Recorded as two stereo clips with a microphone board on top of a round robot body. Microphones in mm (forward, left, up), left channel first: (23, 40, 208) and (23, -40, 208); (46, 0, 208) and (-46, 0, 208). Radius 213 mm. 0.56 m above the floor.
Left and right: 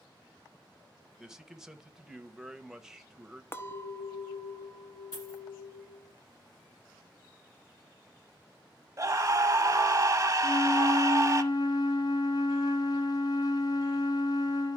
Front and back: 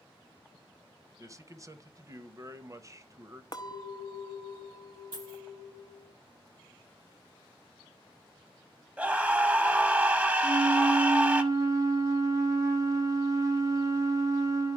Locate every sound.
1.2 s a man speaking: 170° right, 1.2 m
3.5 s a clink: 35° left, 0.9 m
5.1 s a dropped coin: 135° left, 6.5 m
9.0 s a scream: 110° right, 1.1 m
10.4 s a flute: 130° left, 1.3 m